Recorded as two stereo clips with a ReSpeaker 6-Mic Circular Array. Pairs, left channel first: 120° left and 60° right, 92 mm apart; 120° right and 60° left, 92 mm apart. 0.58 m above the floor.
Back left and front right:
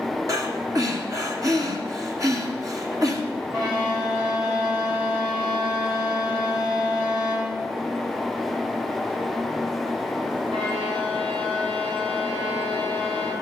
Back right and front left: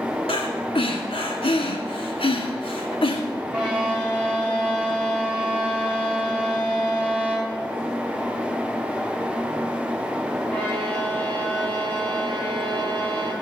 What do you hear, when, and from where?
0.3 s breathing: 110° right, 2 m
3.5 s a violin: 15° right, 3.5 m
10.5 s a violin: 45° right, 3.5 m